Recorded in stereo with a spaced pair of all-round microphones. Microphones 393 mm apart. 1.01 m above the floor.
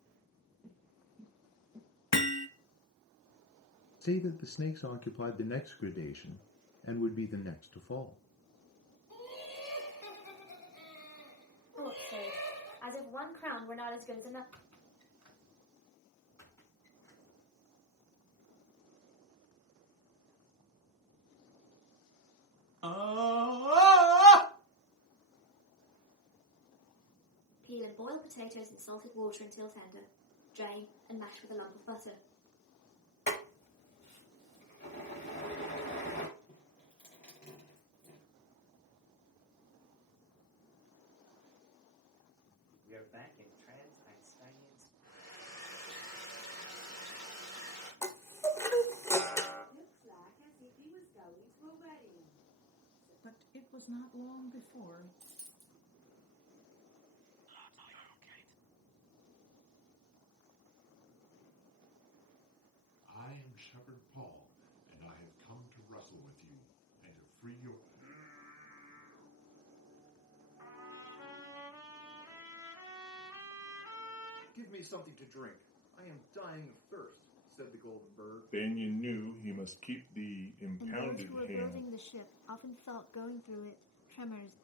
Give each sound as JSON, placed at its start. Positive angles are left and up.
{"t": 0.6, "sound": "footsteps", "side_deg": 5, "distance_m": 4.0}
{"t": 2.1, "sound": "hammering", "side_deg": 70, "distance_m": 0.7}
{"t": 4.0, "sound": "a man speaking", "side_deg": 35, "distance_m": 0.6}
{"t": 9.1, "sound": "laughter", "side_deg": 50, "distance_m": 3.0}
{"t": 11.8, "sound": "a woman speaking", "side_deg": 5, "distance_m": 3.5}
{"t": 14.5, "sound": "a squeak", "side_deg": -45, "distance_m": 1.8}
{"t": 16.4, "sound": "a squeak", "side_deg": 10, "distance_m": 6.0}
{"t": 22.8, "sound": "a scream", "side_deg": -55, "distance_m": 1.6}
{"t": 27.6, "sound": "a woman speaking", "side_deg": 45, "distance_m": 3.0}
{"t": 33.3, "sound": "boiling", "side_deg": 25, "distance_m": 5.5}
{"t": 36.5, "sound": "dripping", "side_deg": 20, "distance_m": 5.5}
{"t": 42.9, "sound": "a man speaking", "side_deg": -10, "distance_m": 6.0}
{"t": 45.0, "sound": "a hair dryer", "side_deg": 40, "distance_m": 3.5}
{"t": 48.0, "sound": "a chime", "side_deg": 5, "distance_m": 1.1}
{"t": 49.6, "sound": "a woman speaking", "side_deg": -5, "distance_m": 3.0}
{"t": 53.2, "sound": "a woman speaking", "side_deg": 25, "distance_m": 1.3}
{"t": 55.2, "sound": "a dropped coin", "side_deg": -30, "distance_m": 2.5}
{"t": 57.5, "sound": "whispering", "side_deg": -65, "distance_m": 0.6}
{"t": 63.0, "sound": "a man speaking", "side_deg": 45, "distance_m": 3.0}
{"t": 67.8, "sound": "singing", "side_deg": -40, "distance_m": 3.5}
{"t": 70.6, "sound": "a trumpet", "side_deg": -10, "distance_m": 6.5}
{"t": 74.5, "sound": "a man speaking", "side_deg": 35, "distance_m": 2.0}
{"t": 78.5, "sound": "a man speaking", "side_deg": 20, "distance_m": 1.2}
{"t": 80.8, "sound": "a woman speaking", "side_deg": 45, "distance_m": 0.6}